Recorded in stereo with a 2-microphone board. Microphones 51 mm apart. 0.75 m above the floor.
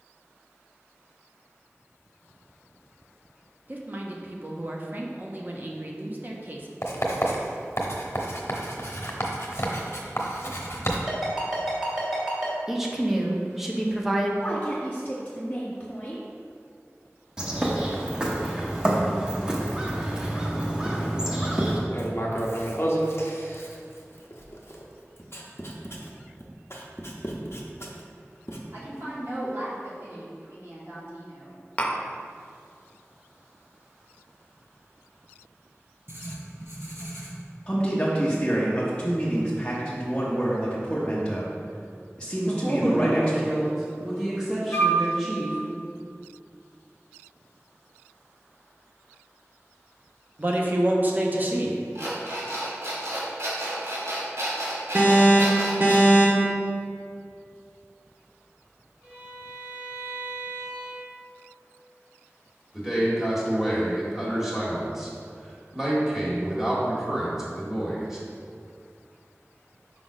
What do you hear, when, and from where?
3.7 s a woman speaking: 35° right (ahead or behind), 0.7 m
6.8 s writing: 60° left (ahead or behind), 0.8 m
11.1 s a ringtone: 10° right (ahead or behind), 1.8 m
12.7 s a woman speaking: 5° right (ahead or behind), 0.7 m
14.4 s a woman speaking: 30° left (ahead or behind), 0.7 m
17.4 s a bird: 15° right (ahead or behind), 0.8 m
21.9 s writing: 55° left (ahead or behind), 0.7 m
28.7 s a woman speaking: 55° right (ahead or behind), 2.0 m
31.8 s tapping: 25° left (ahead or behind), 0.5 m
36.1 s writing: 60° right (ahead or behind), 1.5 m
37.7 s a man speaking: 20° left (ahead or behind), 0.9 m
42.5 s a woman speaking: 5° right (ahead or behind), 0.9 m
44.7 s a flute: 50° left (ahead or behind), 0.6 m
50.4 s a man speaking: 35° right (ahead or behind), 0.7 m
52.0 s an alarm clock: 70° right (ahead or behind), 2.0 m
55.0 s an alarm: 40° right (ahead or behind), 1.1 m
59.0 s a violin: 30° right (ahead or behind), 2 m
62.7 s a man speaking: 5° right (ahead or behind), 1.7 m